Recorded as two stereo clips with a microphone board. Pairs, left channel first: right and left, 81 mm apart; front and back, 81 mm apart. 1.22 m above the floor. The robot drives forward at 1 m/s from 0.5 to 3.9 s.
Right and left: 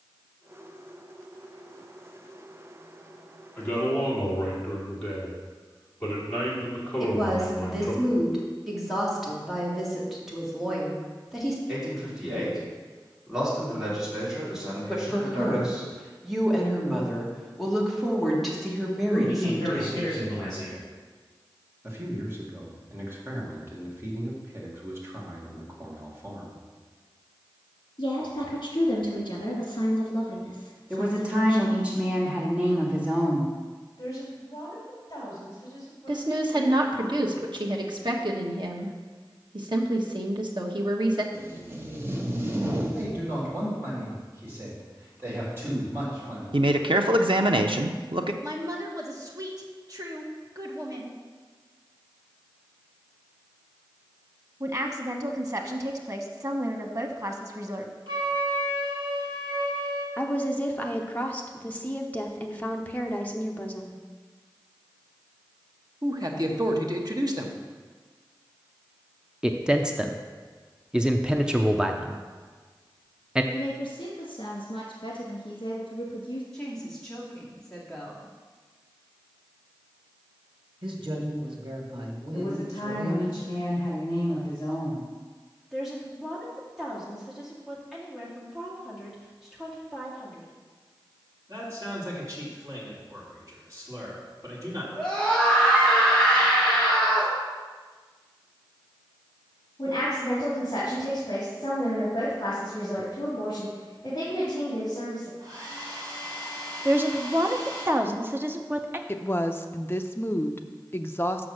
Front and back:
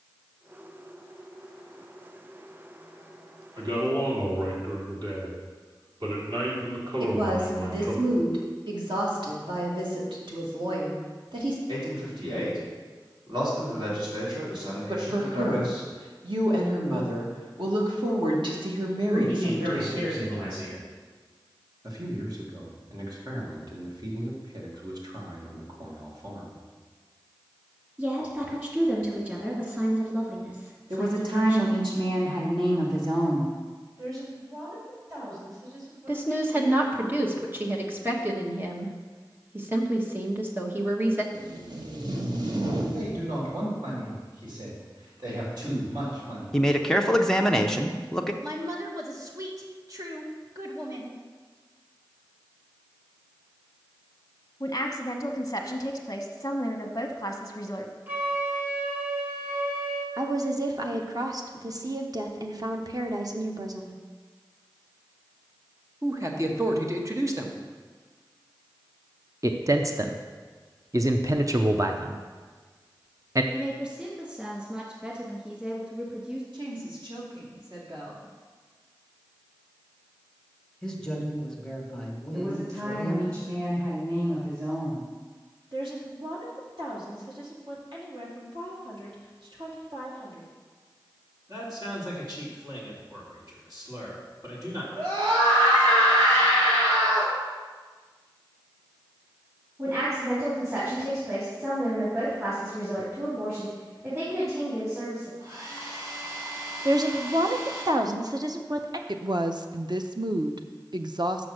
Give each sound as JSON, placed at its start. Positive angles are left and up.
{"t": 3.5, "sound": "a man speaking", "azimuth_deg": -160, "distance_m": 2.5}
{"t": 7.0, "sound": "a woman speaking", "azimuth_deg": 180, "distance_m": 2.0}
{"t": 11.7, "sound": "a man speaking", "azimuth_deg": 175, "distance_m": 3.5}
{"t": 14.9, "sound": "a woman speaking", "azimuth_deg": 180, "distance_m": 1.7}
{"t": 19.1, "sound": "a man speaking", "azimuth_deg": -170, "distance_m": 3.5}
{"t": 21.8, "sound": "a man speaking", "azimuth_deg": 150, "distance_m": 1.8}
{"t": 28.0, "sound": "a woman speaking", "azimuth_deg": -115, "distance_m": 2.5}
{"t": 30.9, "sound": "a woman speaking", "azimuth_deg": 165, "distance_m": 2.0}
{"t": 34.0, "sound": "a woman speaking", "azimuth_deg": -135, "distance_m": 4.0}
{"t": 36.1, "sound": "a woman speaking", "azimuth_deg": 115, "distance_m": 1.2}
{"t": 41.3, "sound": "tape being pulled", "azimuth_deg": 150, "distance_m": 1.0}
{"t": 42.9, "sound": "a man speaking", "azimuth_deg": 155, "distance_m": 3.5}
{"t": 46.5, "sound": "a man speaking", "azimuth_deg": 85, "distance_m": 0.6}
{"t": 48.4, "sound": "a woman speaking", "azimuth_deg": 135, "distance_m": 1.3}
{"t": 54.6, "sound": "a woman speaking", "azimuth_deg": 45, "distance_m": 1.0}
{"t": 58.1, "sound": "a flute", "azimuth_deg": 110, "distance_m": 1.2}
{"t": 60.2, "sound": "a woman speaking", "azimuth_deg": -160, "distance_m": 0.8}
{"t": 66.0, "sound": "a man speaking", "azimuth_deg": 130, "distance_m": 1.0}
{"t": 69.4, "sound": "a man speaking", "azimuth_deg": 165, "distance_m": 0.5}
{"t": 73.5, "sound": "a woman speaking", "azimuth_deg": -105, "distance_m": 1.3}
{"t": 76.5, "sound": "a woman speaking", "azimuth_deg": -175, "distance_m": 2.5}
{"t": 80.8, "sound": "a man speaking", "azimuth_deg": 85, "distance_m": 1.5}
{"t": 82.3, "sound": "a woman speaking", "azimuth_deg": -135, "distance_m": 1.7}
{"t": 85.7, "sound": "a woman speaking", "azimuth_deg": 175, "distance_m": 2.0}
{"t": 91.5, "sound": "a man speaking", "azimuth_deg": 145, "distance_m": 3.0}
{"t": 95.0, "sound": "a scream", "azimuth_deg": -170, "distance_m": 3.0}
{"t": 99.8, "sound": "a woman speaking", "azimuth_deg": -130, "distance_m": 3.0}
{"t": 105.4, "sound": "a hair dryer", "azimuth_deg": 135, "distance_m": 4.0}
{"t": 106.8, "sound": "a woman speaking", "azimuth_deg": 150, "distance_m": 0.7}
{"t": 109.1, "sound": "a woman speaking", "azimuth_deg": -155, "distance_m": 0.5}